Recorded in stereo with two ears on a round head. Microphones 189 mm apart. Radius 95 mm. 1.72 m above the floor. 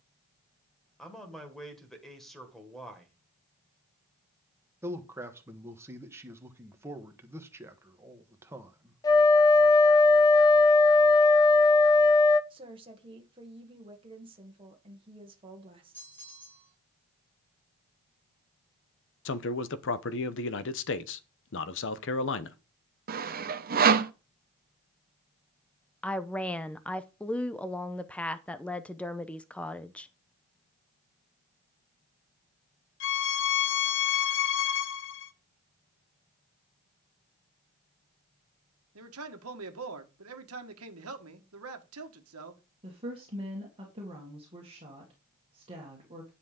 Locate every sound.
1.0 s a man speaking: centre (ahead or behind), 2 m
4.8 s a man speaking: 15° right (ahead or behind), 1.4 m
9.0 s a flute: 20° left (ahead or behind), 0.6 m
12.5 s a woman speaking: 25° right (ahead or behind), 1.7 m
15.9 s a bell: 10° left (ahead or behind), 4 m
19.2 s a man speaking: 60° left (ahead or behind), 0.9 m
23.1 s sawing: 45° right (ahead or behind), 0.7 m
26.0 s a woman speaking: 5° left (ahead or behind), 0.6 m
33.0 s a violin: 60° left (ahead or behind), 0.9 m
39.0 s a man speaking: 80° right, 1.6 m
42.8 s a woman speaking: 25° right (ahead or behind), 2 m